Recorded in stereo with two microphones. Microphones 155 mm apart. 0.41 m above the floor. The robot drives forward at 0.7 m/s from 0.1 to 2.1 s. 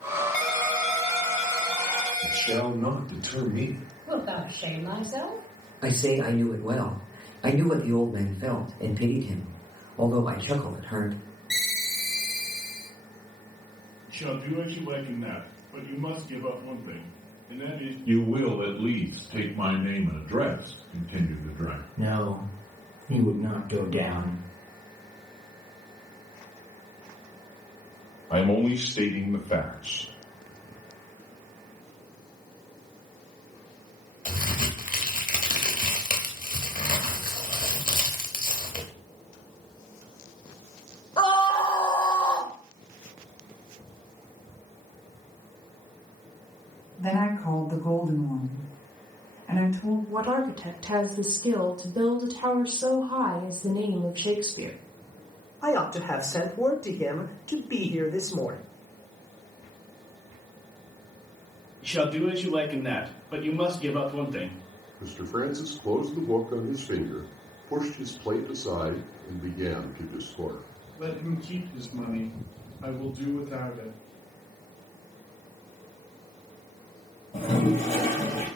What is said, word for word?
It shall not deter me. Wilt thou shame thyself? I say I knew it well. I knew what the old man felt, and pitied him, although I chuckled at heart. You shall do as you like in that, but you must give up one thing, and that is... You will at least take my name and address, continued the dragon. No, he would not go down. I am only stating the facts. Then I called the Golden One, and I told... What architect has the skill to build a tower so high as the name of Shakespeare? I ought to have sent word to him to be here this morning. You shall do as you like in that, but you must give up one thing. Mister Francis closed the book on his finger, pushed his plate aside, and began to discourse. Let him keep his money. I will do without it.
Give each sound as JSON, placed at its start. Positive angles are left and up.
{"t": 0.3, "sound": "a ringtone", "side_deg": 65, "distance_m": 0.8}
{"t": 2.2, "sound": "a man speaking", "side_deg": -30, "distance_m": 2.5}
{"t": 4.1, "sound": "a man speaking", "side_deg": -30, "distance_m": 1.9}
{"t": 5.8, "sound": "a man speaking", "side_deg": -30, "distance_m": 1.5}
{"t": 11.5, "sound": "a ringtone", "side_deg": -5, "distance_m": 1.9}
{"t": 14.1, "sound": "a man speaking", "side_deg": -30, "distance_m": 2.5}
{"t": 18.1, "sound": "a man speaking", "side_deg": -35, "distance_m": 2.5}
{"t": 22.0, "sound": "a man speaking", "side_deg": -50, "distance_m": 1.5}
{"t": 28.3, "sound": "a man speaking", "side_deg": 45, "distance_m": 1.6}
{"t": 34.2, "sound": "a crack", "side_deg": 60, "distance_m": 0.8}
{"t": 41.2, "sound": "a scream", "side_deg": 35, "distance_m": 1.1}
{"t": 47.0, "sound": "a woman speaking", "side_deg": 20, "distance_m": 2.0}
{"t": 50.1, "sound": "a woman speaking", "side_deg": -30, "distance_m": 1.1}
{"t": 55.6, "sound": "a man speaking", "side_deg": 20, "distance_m": 0.9}
{"t": 61.8, "sound": "a man speaking", "side_deg": -5, "distance_m": 3.0}
{"t": 65.0, "sound": "a man speaking", "side_deg": -25, "distance_m": 1.0}
{"t": 71.0, "sound": "a man speaking", "side_deg": 10, "distance_m": 3.5}
{"t": 77.3, "sound": "a toilet flushing", "side_deg": 40, "distance_m": 2.5}